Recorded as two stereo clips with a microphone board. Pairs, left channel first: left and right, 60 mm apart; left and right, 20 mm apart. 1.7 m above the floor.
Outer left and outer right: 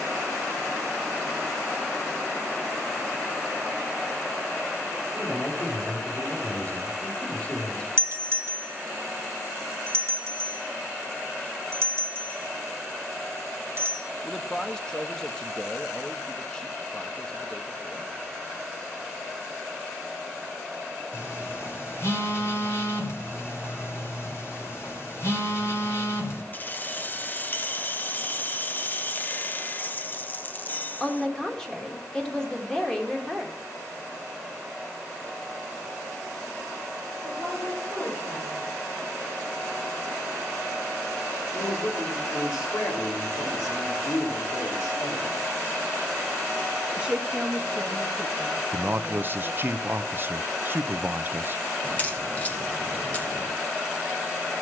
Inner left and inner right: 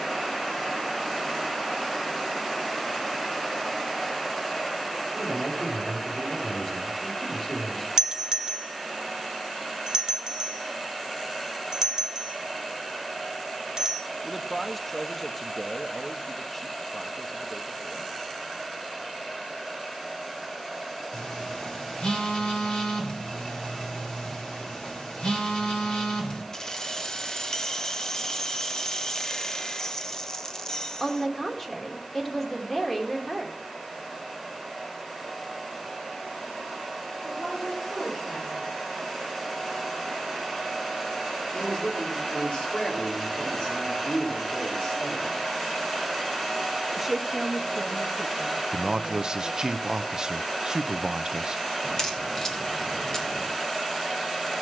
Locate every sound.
5.1 s a man speaking: 20° left (ahead or behind), 3 m
8.0 s a doorbell: 40° right (ahead or behind), 1.3 m
14.2 s a man speaking: 10° left (ahead or behind), 0.8 m
21.1 s a phone buzzing: 50° left (ahead or behind), 2.5 m
26.5 s keys jangling: 30° left (ahead or behind), 0.6 m
31.0 s a woman speaking: 15° left (ahead or behind), 2 m
37.2 s a woman speaking: 45° left (ahead or behind), 6 m
41.5 s a man speaking: 75° left (ahead or behind), 4 m
47.0 s a woman speaking: 15° right (ahead or behind), 1.0 m
48.7 s a man speaking: 40° right (ahead or behind), 0.5 m
51.8 s a crack: 25° left (ahead or behind), 1.7 m